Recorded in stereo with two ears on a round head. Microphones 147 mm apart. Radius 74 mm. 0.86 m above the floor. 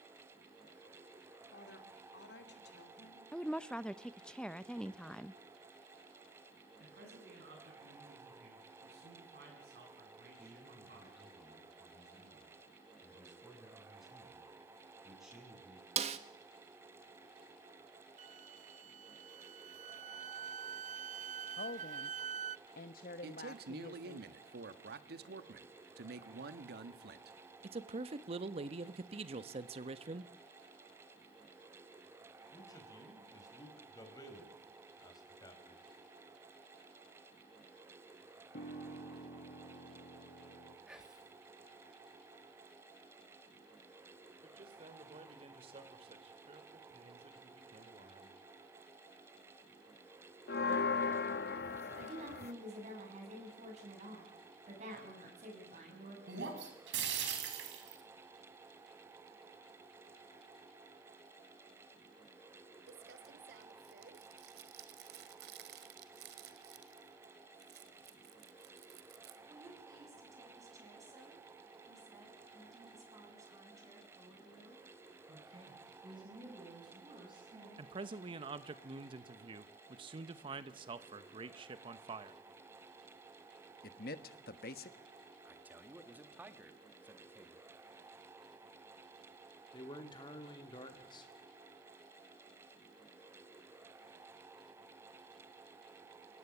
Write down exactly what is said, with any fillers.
I would much rather take a chair at any time. It takes nearly a minute for a practiced workman to make one gun flint. It's a perfect little lady of a cathedral, said Sir Richmond. Which of them is Luke Gabriel? Asked the captain. But just then the boy began to suffer such terrible pains that he became blind. I do not believe Isabella has any fortune at all, but that will not signify more than what? And presently an object loomed into view, which soon defined itself for a great ship on fire. Admit the basic? I tell you, it was a tiger, said the king. They were entirely in darkness.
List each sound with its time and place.
1.5 s a woman speaking: 70° left (ahead or behind), 3 m
3.3 s a woman speaking: 5° left (ahead or behind), 0.6 m
6.8 s a man speaking: 65° right (ahead or behind), 7.5 m
10.4 s a man speaking: centre (ahead or behind), 8 m
16.0 s a snare drum: 40° right (ahead or behind), 1.4 m
18.2 s a flute: 45° right (ahead or behind), 0.6 m
21.6 s a woman speaking: 55° left (ahead or behind), 0.8 m
23.2 s a man speaking: 65° right (ahead or behind), 1.6 m
27.6 s a man speaking: 35° right (ahead or behind), 1.2 m
32.5 s a man speaking: 25° left (ahead or behind), 5 m
38.5 s a piano: 80° left, 4 m
40.9 s whispering: 5° right (ahead or behind), 1.8 m
44.4 s a man speaking: 35° right (ahead or behind), 3 m
50.5 s a bell: 65° left (ahead or behind), 0.6 m
52.0 s a woman speaking: 45° right (ahead or behind), 8 m
56.3 s breaking glass: 75° right (ahead or behind), 4 m
62.9 s crumpling: 65° right (ahead or behind), 1.7 m
69.5 s a woman speaking: 20° right (ahead or behind), 7 m
75.3 s a woman speaking: 30° right (ahead or behind), 7.5 m
77.8 s a man speaking: 30° right (ahead or behind), 1.1 m
83.8 s a man speaking: 60° left (ahead or behind), 1.3 m
85.5 s a man speaking: 10° right (ahead or behind), 1.9 m
89.7 s a man speaking: 30° left (ahead or behind), 2.5 m